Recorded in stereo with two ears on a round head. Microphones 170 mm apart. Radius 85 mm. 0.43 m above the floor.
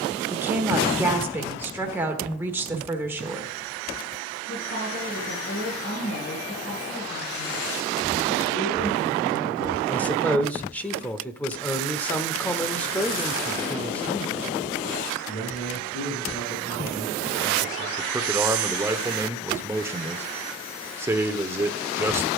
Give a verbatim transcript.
He came up, gasping, struck out, and reached the further shore. I suppose she thought it was only some common strolling country. The crooked arm of the rifleman was motionless, save as it just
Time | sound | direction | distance
0.3 | a woman speaking | 10° right (ahead or behind) | 1.4 m
4.5 | a woman speaking | 45° left (ahead or behind) | 4 m
9.9 | a man speaking | 10° left (ahead or behind) | 0.8 m
15.3 | a man speaking | 50° left (ahead or behind) | 4 m
18.0 | a man speaking | 15° right (ahead or behind) | 0.8 m